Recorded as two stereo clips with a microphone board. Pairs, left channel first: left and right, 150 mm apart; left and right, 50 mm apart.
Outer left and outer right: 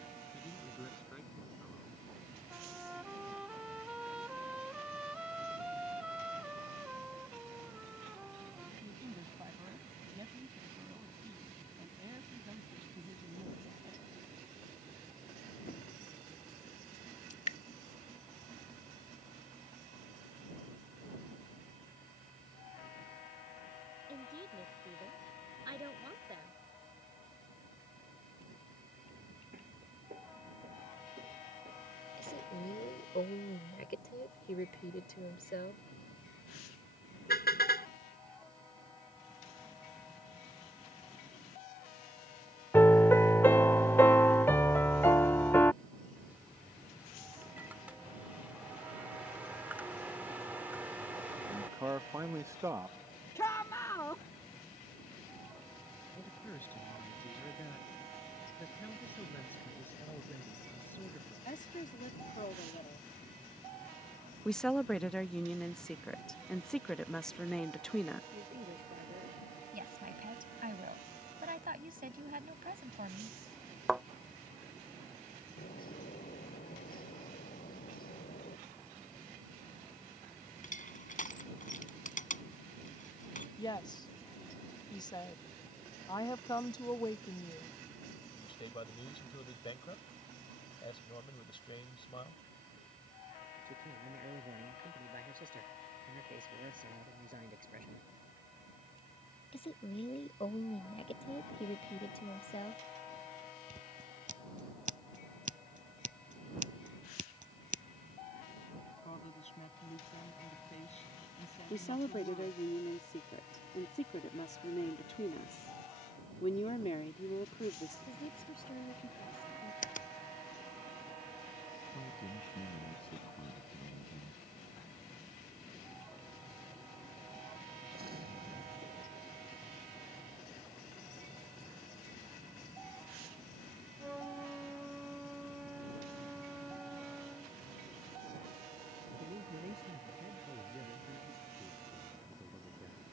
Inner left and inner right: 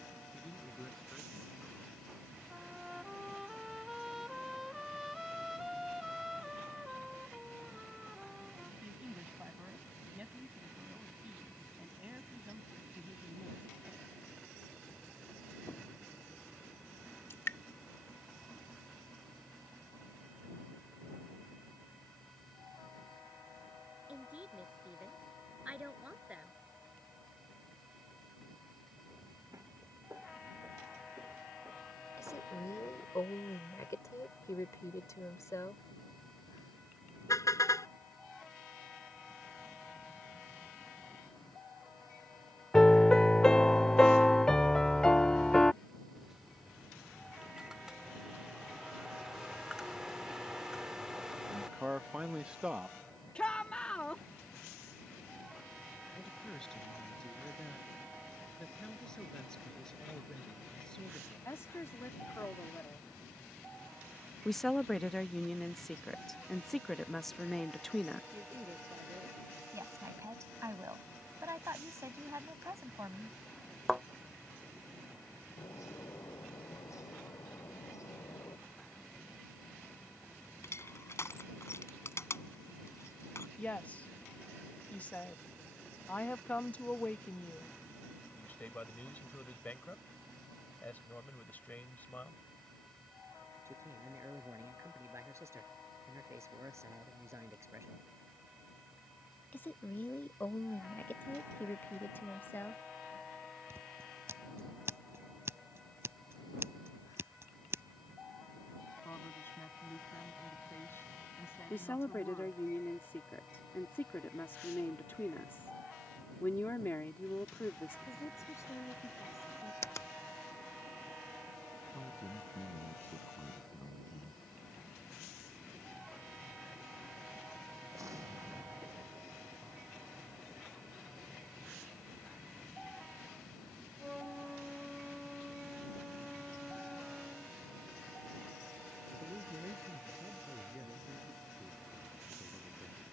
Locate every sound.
0.3 s a man speaking: 5° left (ahead or behind)
2.5 s a trumpet: 5° right (ahead or behind)
8.8 s a man speaking: 25° right (ahead or behind)
15.7 s a squeak: 65° left (ahead or behind)
17.3 s dripping: 50° left (ahead or behind)
24.1 s a woman speaking: 25° right (ahead or behind)
29.1 s footsteps: 80° right; by 33.2 s 50° right (ahead or behind)
32.2 s a woman speaking: 70° left (ahead or behind)
37.3 s a car horn: 75° left (ahead or behind)
42.7 s a piano: 15° left (ahead or behind)
46.1 s a microwave: 10° right (ahead or behind)
51.5 s a man speaking: 20° right (ahead or behind)
53.4 s a shout: 20° left (ahead or behind)
56.1 s a woman speaking: 10° left (ahead or behind)
61.5 s a woman speaking: 55° left (ahead or behind)
64.5 s a woman speaking: 5° left (ahead or behind)
68.3 s a man speaking: 80° right
69.7 s a woman speaking: 65° right (ahead or behind)
73.9 s a thud: 5° right (ahead or behind)
75.6 s a bird: 65° left (ahead or behind)
80.6 s crushing: 55° left (ahead or behind)
83.6 s a woman speaking: 25° left (ahead or behind)
88.3 s a man speaking: 30° left (ahead or behind)
93.7 s a man speaking: 60° right (ahead or behind)
99.5 s a woman speaking: 35° left (ahead or behind)
103.7 s scissors: 55° right (ahead or behind)
109.0 s a woman speaking: 45° left (ahead or behind)
111.7 s a woman speaking: 45° left (ahead or behind)
118.1 s a woman speaking: 60° left (ahead or behind)
119.8 s a finger snap: 55° left (ahead or behind)
121.9 s a man speaking: 35° left (ahead or behind)
127.9 s an explosion: 75° right (ahead or behind)
134.0 s a flute: 5° right (ahead or behind)
139.1 s a man speaking: 85° right
140.5 s a man speaking: 15° right (ahead or behind)